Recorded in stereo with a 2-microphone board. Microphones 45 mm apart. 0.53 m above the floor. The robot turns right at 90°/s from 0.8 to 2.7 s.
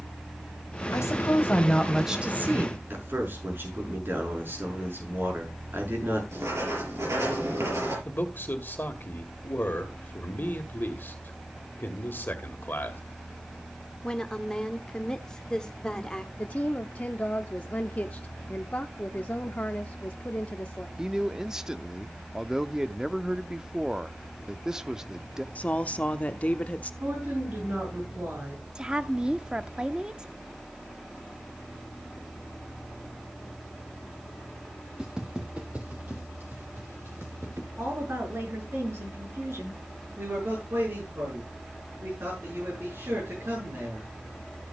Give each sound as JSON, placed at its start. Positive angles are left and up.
{"t": 0.9, "sound": "a woman speaking", "azimuth_deg": 90, "distance_m": 2.0}
{"t": 2.9, "sound": "a man speaking", "side_deg": -50, "distance_m": 6.5}
{"t": 6.3, "sound": "writing", "side_deg": -80, "distance_m": 5.5}
{"t": 8.1, "sound": "a man speaking", "side_deg": 45, "distance_m": 2.0}
{"t": 14.0, "sound": "a woman speaking", "side_deg": 15, "distance_m": 1.5}
{"t": 16.4, "sound": "a woman speaking", "side_deg": 30, "distance_m": 0.7}
{"t": 21.0, "sound": "a man speaking", "side_deg": -15, "distance_m": 0.7}
{"t": 25.6, "sound": "a woman speaking", "side_deg": 30, "distance_m": 0.7}
{"t": 27.0, "sound": "a woman speaking", "side_deg": -55, "distance_m": 6.0}
{"t": 28.8, "sound": "a woman speaking", "side_deg": -20, "distance_m": 0.7}
{"t": 35.0, "sound": "footsteps", "side_deg": -15, "distance_m": 3.0}
{"t": 37.8, "sound": "a woman speaking", "side_deg": -65, "distance_m": 6.0}
{"t": 40.2, "sound": "a man speaking", "side_deg": -70, "distance_m": 7.0}